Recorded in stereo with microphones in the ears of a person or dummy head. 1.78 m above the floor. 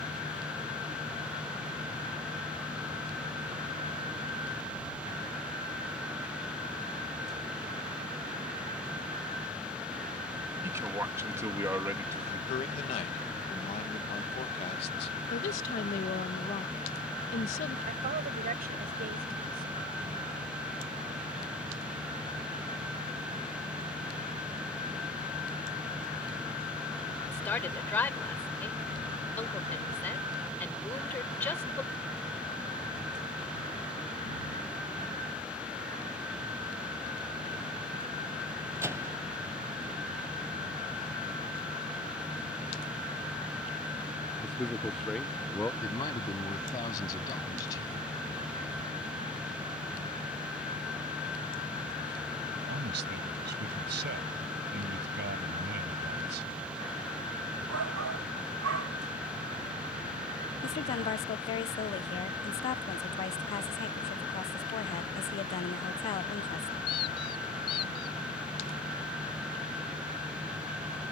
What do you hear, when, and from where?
10.6 s a man speaking: 15° right (ahead or behind)
12.5 s a man speaking: 35° left (ahead or behind)
15.3 s a woman speaking: 45° left (ahead or behind)
17.9 s a woman speaking: 40° right (ahead or behind)
27.3 s a woman speaking: 15° left (ahead or behind)
38.8 s a microwave: 15° right (ahead or behind)
44.4 s a man speaking: 5° left (ahead or behind)
45.8 s a man speaking: 20° left (ahead or behind)
52.7 s a man speaking: 60° right (ahead or behind)
57.7 s a shout: 75° right (ahead or behind)
60.6 s a woman speaking: 30° left (ahead or behind)
66.9 s a squeak: 25° left (ahead or behind)